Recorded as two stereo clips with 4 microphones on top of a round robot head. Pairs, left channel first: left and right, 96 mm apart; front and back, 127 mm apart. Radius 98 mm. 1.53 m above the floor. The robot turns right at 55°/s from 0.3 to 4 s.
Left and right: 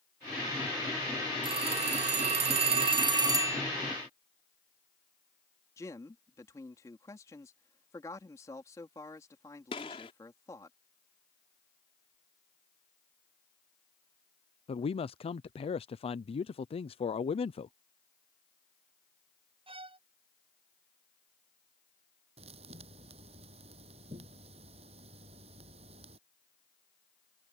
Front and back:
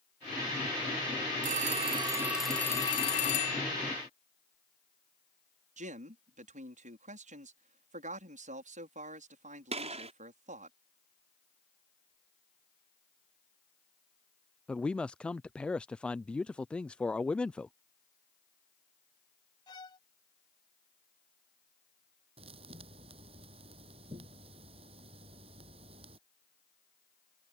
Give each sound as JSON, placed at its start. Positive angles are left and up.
{"t": 1.4, "sound": "a phone ringing", "azimuth_deg": -145}
{"t": 5.8, "sound": "a man speaking", "azimuth_deg": 160}
{"t": 9.7, "sound": "a gunshot", "azimuth_deg": 145}
{"t": 14.7, "sound": "a man speaking", "azimuth_deg": 85}
{"t": 19.7, "sound": "a violin", "azimuth_deg": -65}
{"t": 22.4, "sound": "a thud", "azimuth_deg": -125}